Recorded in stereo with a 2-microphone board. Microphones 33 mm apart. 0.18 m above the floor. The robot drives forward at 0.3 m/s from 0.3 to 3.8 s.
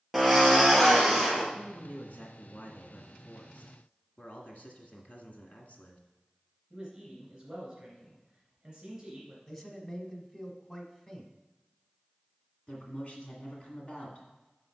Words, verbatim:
Who even knew exactly why they had left the forest, where all their sisters and cousins and Axe lived? He was eating as well as drinking, and seemed to eat with. They said it made them feel quite faint. Their promotions had never come about.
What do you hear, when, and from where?
0.1 s a drill: centre (ahead or behind), 1.6 m
1.6 s a man speaking: 45° left (ahead or behind), 1.7 m; by 6.0 s 50° left (ahead or behind), 1.7 m
6.7 s a man speaking: 20° right (ahead or behind), 2.5 m
9.5 s a man speaking: 15° left (ahead or behind), 1.3 m
12.7 s a man speaking: 40° left (ahead or behind), 2.0 m